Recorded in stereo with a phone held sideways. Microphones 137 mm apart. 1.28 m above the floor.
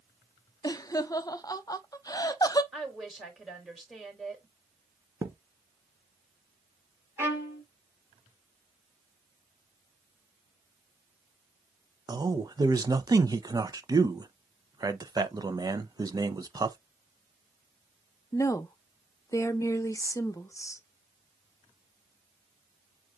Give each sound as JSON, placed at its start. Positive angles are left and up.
{"t": 0.6, "sound": "laughter", "side_deg": 25, "distance_m": 0.6}
{"t": 2.7, "sound": "a woman speaking", "side_deg": 0, "distance_m": 3.0}
{"t": 5.2, "sound": "a thud", "side_deg": -20, "distance_m": 1.2}
{"t": 7.2, "sound": "a violin", "side_deg": -15, "distance_m": 2.5}
{"t": 12.1, "sound": "a man speaking", "side_deg": -30, "distance_m": 0.6}
{"t": 18.3, "sound": "a woman speaking", "side_deg": 25, "distance_m": 0.8}